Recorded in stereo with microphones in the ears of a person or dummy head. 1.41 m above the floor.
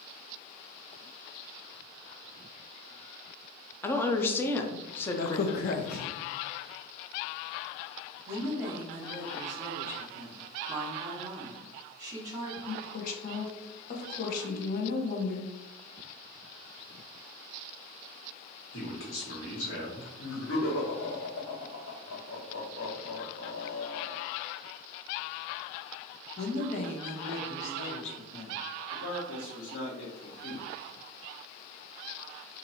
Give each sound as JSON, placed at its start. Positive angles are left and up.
{"t": 3.8, "sound": "a woman speaking", "side_deg": 20, "distance_m": 0.6}
{"t": 5.1, "sound": "a crack", "side_deg": 45, "distance_m": 0.5}
{"t": 8.3, "sound": "a woman speaking", "side_deg": -25, "distance_m": 0.9}
{"t": 12.7, "sound": "a woman speaking", "side_deg": 60, "distance_m": 1.1}
{"t": 18.7, "sound": "a man speaking", "side_deg": 80, "distance_m": 1.6}
{"t": 20.2, "sound": "laughter", "side_deg": 70, "distance_m": 1.2}
{"t": 26.4, "sound": "a woman speaking", "side_deg": 50, "distance_m": 1.2}
{"t": 28.9, "sound": "a man speaking", "side_deg": 65, "distance_m": 1.1}